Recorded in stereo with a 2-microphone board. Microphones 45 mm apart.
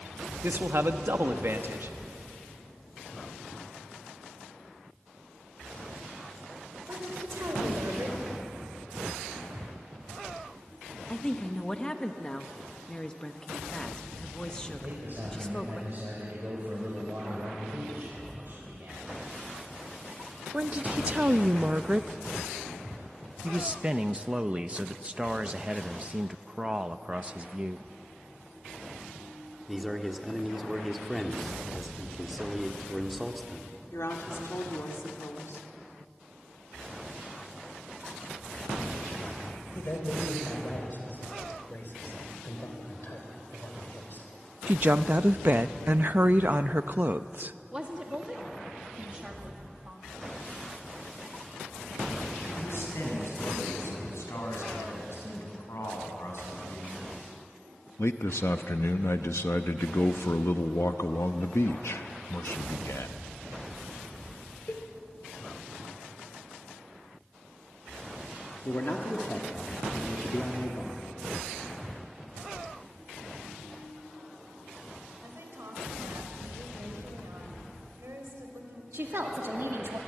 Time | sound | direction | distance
0.4 | a man speaking | 60° right (ahead or behind) | 1.3 m
6.9 | a woman speaking | 75° right (ahead or behind) | 3.5 m
11.1 | a woman speaking | 20° left (ahead or behind) | 1.2 m
14.8 | a man speaking | 45° right (ahead or behind) | 4 m
20.5 | a woman speaking | 30° right (ahead or behind) | 0.7 m
23.4 | a man speaking | 25° right (ahead or behind) | 0.6 m
29.7 | a man speaking | centre (ahead or behind) | 1.8 m
33.9 | a woman speaking | 75° left (ahead or behind) | 2.5 m
39.8 | a man speaking | 50° left (ahead or behind) | 4 m
44.7 | a woman speaking | 45° right (ahead or behind) | 0.6 m
47.7 | a woman speaking | 30° right (ahead or behind) | 1.7 m
52.5 | a man speaking | 80° left | 6 m
58.0 | a man speaking | 65° left (ahead or behind) | 0.7 m
64.7 | a cowbell | 65° left (ahead or behind) | 1.2 m
68.7 | a man speaking | 45° left (ahead or behind) | 1.8 m
75.2 | a woman speaking | 80° right | 4 m
78.9 | a woman speaking | 60° right (ahead or behind) | 2 m